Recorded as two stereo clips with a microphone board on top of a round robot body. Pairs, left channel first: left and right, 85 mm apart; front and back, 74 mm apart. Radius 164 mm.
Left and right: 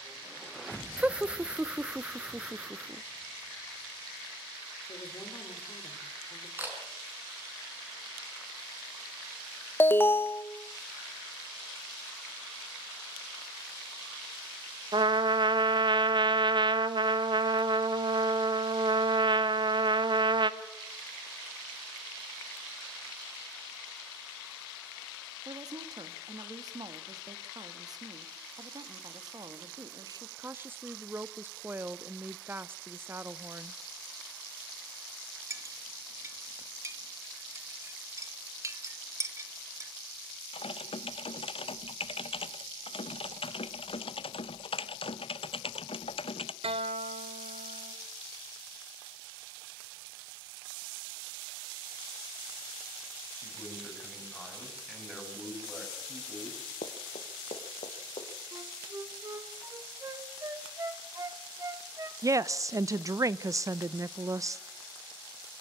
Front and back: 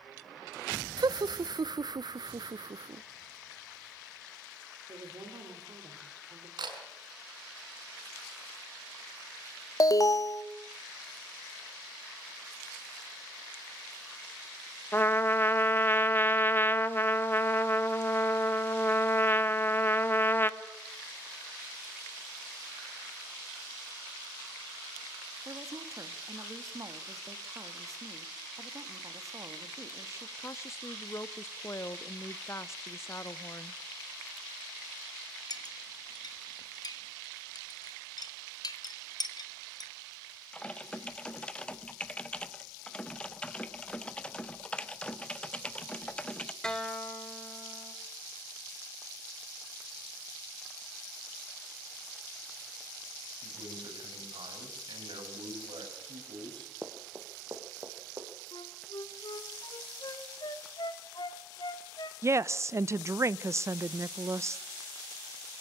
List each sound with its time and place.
1.0 s laughter: 165° right, 0.6 m
4.9 s a woman speaking: 145° left, 3.5 m
6.6 s a camera shutter: 160° right, 5 m
9.8 s an alarm: 30° left, 1.1 m
14.9 s a trumpet: 60° right, 1.1 m
25.4 s a woman speaking: 135° right, 1.9 m
30.4 s a woman speaking: 35° right, 0.8 m
35.5 s a clink: 30° right, 1.4 m
40.5 s typing on a keyboard: 75° left, 0.7 m
46.6 s a guitar: 80° right, 1.7 m
53.4 s a man speaking: 175° right, 7.5 m
56.8 s running footsteps: 100° left, 1.3 m; by 58.3 s 120° left, 3.5 m
58.5 s a flute: 30° right, 1.6 m
62.2 s a woman speaking: 135° right, 0.7 m